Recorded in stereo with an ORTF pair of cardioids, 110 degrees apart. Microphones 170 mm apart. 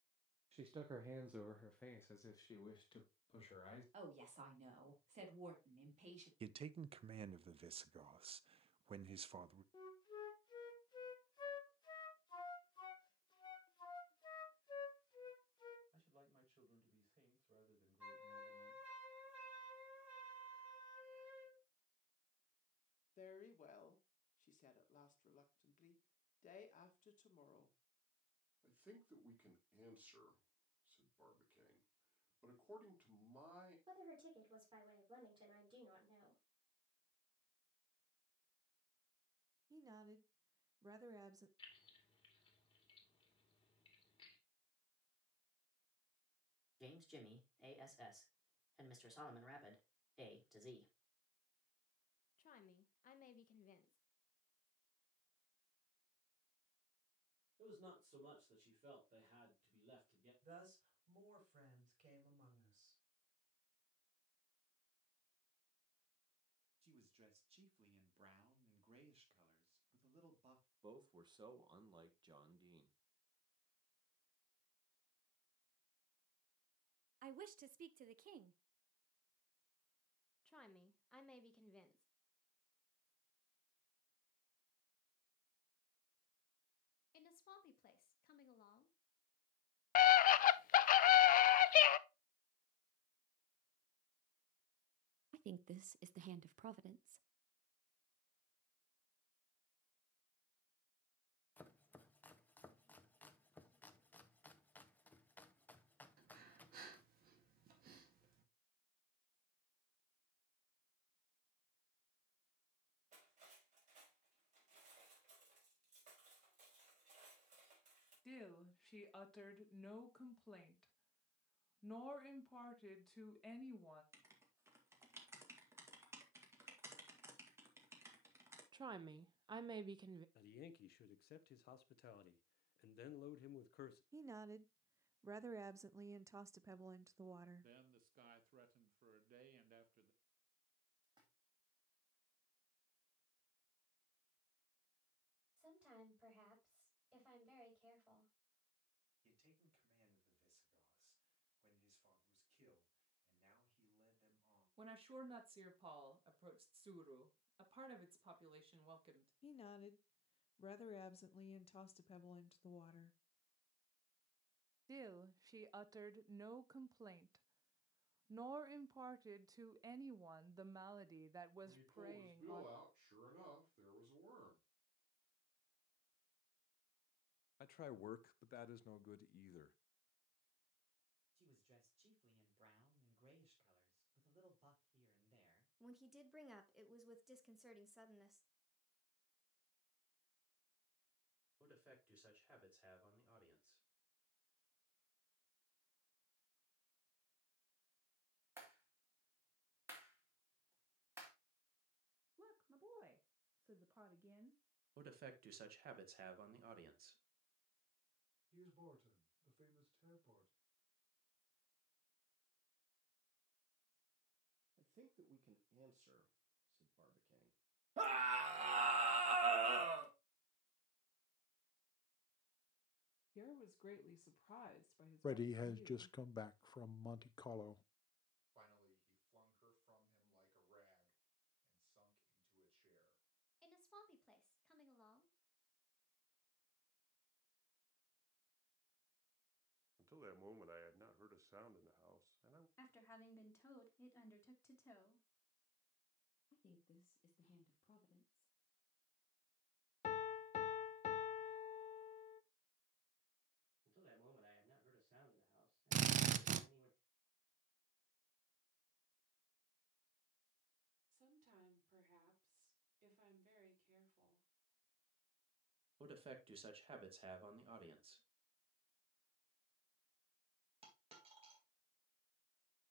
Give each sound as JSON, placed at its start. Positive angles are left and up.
{"t": 0.5, "sound": "a man speaking", "azimuth_deg": -40, "distance_m": 1.0}
{"t": 3.9, "sound": "a woman speaking", "azimuth_deg": -40, "distance_m": 3.0}
{"t": 6.4, "sound": "a man speaking", "azimuth_deg": -35, "distance_m": 0.6}
{"t": 9.7, "sound": "a flute", "azimuth_deg": 25, "distance_m": 1.4}
{"t": 15.9, "sound": "a man speaking", "azimuth_deg": -40, "distance_m": 7.5}
{"t": 18.0, "sound": "a flute", "azimuth_deg": -5, "distance_m": 6.0}
{"t": 23.2, "sound": "a woman speaking", "azimuth_deg": 50, "distance_m": 1.8}
{"t": 28.6, "sound": "a man speaking", "azimuth_deg": -10, "distance_m": 4.0}
{"t": 33.9, "sound": "a woman speaking", "azimuth_deg": -30, "distance_m": 5.0}
{"t": 39.7, "sound": "a woman speaking", "azimuth_deg": -20, "distance_m": 1.2}
{"t": 41.6, "sound": "keys jangling", "azimuth_deg": 30, "distance_m": 2.5}
{"t": 46.8, "sound": "a man speaking", "azimuth_deg": 0, "distance_m": 4.5}
{"t": 52.4, "sound": "a woman speaking", "azimuth_deg": 55, "distance_m": 1.4}
{"t": 57.6, "sound": "a man speaking", "azimuth_deg": -45, "distance_m": 5.0}
{"t": 60.4, "sound": "a woman speaking", "azimuth_deg": -45, "distance_m": 7.5}
{"t": 66.8, "sound": "a man speaking", "azimuth_deg": -35, "distance_m": 2.5}
{"t": 70.8, "sound": "a man speaking", "azimuth_deg": -25, "distance_m": 1.4}
{"t": 77.2, "sound": "a woman speaking", "azimuth_deg": -55, "distance_m": 0.8}
{"t": 80.5, "sound": "a woman speaking", "azimuth_deg": 5, "distance_m": 1.5}
{"t": 87.1, "sound": "a woman speaking", "azimuth_deg": 60, "distance_m": 1.6}
{"t": 90.0, "sound": "a scream", "azimuth_deg": 55, "distance_m": 0.6}
{"t": 95.3, "sound": "a woman speaking", "azimuth_deg": -50, "distance_m": 0.5}
{"t": 101.6, "sound": "chopping", "azimuth_deg": 10, "distance_m": 0.7}
{"t": 106.2, "sound": "breathing", "azimuth_deg": -60, "distance_m": 1.8}
{"t": 113.1, "sound": "cutlery clinking", "azimuth_deg": -45, "distance_m": 5.0}
{"t": 118.2, "sound": "a woman speaking", "azimuth_deg": 0, "distance_m": 2.5}
{"t": 124.1, "sound": "writing", "azimuth_deg": -15, "distance_m": 1.9}
{"t": 128.7, "sound": "a woman speaking", "azimuth_deg": -25, "distance_m": 0.9}
{"t": 130.3, "sound": "a man speaking", "azimuth_deg": 70, "distance_m": 1.0}
{"t": 134.1, "sound": "a woman speaking", "azimuth_deg": -15, "distance_m": 0.6}
{"t": 137.6, "sound": "a man speaking", "azimuth_deg": -60, "distance_m": 1.4}
{"t": 141.0, "sound": "a splash", "azimuth_deg": -25, "distance_m": 3.5}
{"t": 145.6, "sound": "a woman speaking", "azimuth_deg": -5, "distance_m": 6.5}
{"t": 149.2, "sound": "a man speaking", "azimuth_deg": -40, "distance_m": 7.0}
{"t": 154.8, "sound": "a woman speaking", "azimuth_deg": -30, "distance_m": 2.0}
{"t": 159.4, "sound": "a woman speaking", "azimuth_deg": 35, "distance_m": 1.1}
{"t": 164.9, "sound": "a woman speaking", "azimuth_deg": -20, "distance_m": 0.7}
{"t": 171.6, "sound": "a man speaking", "azimuth_deg": -50, "distance_m": 4.0}
{"t": 177.6, "sound": "a man speaking", "azimuth_deg": 60, "distance_m": 0.7}
{"t": 181.3, "sound": "a man speaking", "azimuth_deg": -35, "distance_m": 5.5}
{"t": 185.8, "sound": "a woman speaking", "azimuth_deg": 0, "distance_m": 1.8}
{"t": 191.6, "sound": "a man speaking", "azimuth_deg": -10, "distance_m": 5.5}
{"t": 198.6, "sound": "a clap", "azimuth_deg": -15, "distance_m": 4.0}
{"t": 202.4, "sound": "a woman speaking", "azimuth_deg": -15, "distance_m": 1.2}
{"t": 205.0, "sound": "a man speaking", "azimuth_deg": -60, "distance_m": 1.5}
{"t": 208.5, "sound": "a man speaking", "azimuth_deg": -35, "distance_m": 5.5}
{"t": 214.8, "sound": "a man speaking", "azimuth_deg": -45, "distance_m": 1.3}
{"t": 218.0, "sound": "a scream", "azimuth_deg": -40, "distance_m": 2.0}
{"t": 223.3, "sound": "a woman speaking", "azimuth_deg": 45, "distance_m": 1.1}
{"t": 225.2, "sound": "a man speaking", "azimuth_deg": 25, "distance_m": 0.5}
{"t": 228.6, "sound": "a man speaking", "azimuth_deg": -35, "distance_m": 7.0}
{"t": 233.6, "sound": "a woman speaking", "azimuth_deg": 5, "distance_m": 2.5}
{"t": 240.0, "sound": "a man speaking", "azimuth_deg": -20, "distance_m": 1.3}
{"t": 242.8, "sound": "a woman speaking", "azimuth_deg": 15, "distance_m": 3.0}
{"t": 246.5, "sound": "a woman speaking", "azimuth_deg": 35, "distance_m": 1.9}
{"t": 250.0, "sound": "a piano", "azimuth_deg": 45, "distance_m": 0.5}
{"t": 253.8, "sound": "a man speaking", "azimuth_deg": -50, "distance_m": 5.5}
{"t": 255.9, "sound": "a drill", "azimuth_deg": -50, "distance_m": 0.7}
{"t": 261.1, "sound": "a woman speaking", "azimuth_deg": -50, "distance_m": 4.0}
{"t": 266.0, "sound": "a man speaking", "azimuth_deg": -30, "distance_m": 1.9}
{"t": 270.8, "sound": "a dropped coin", "azimuth_deg": -35, "distance_m": 3.5}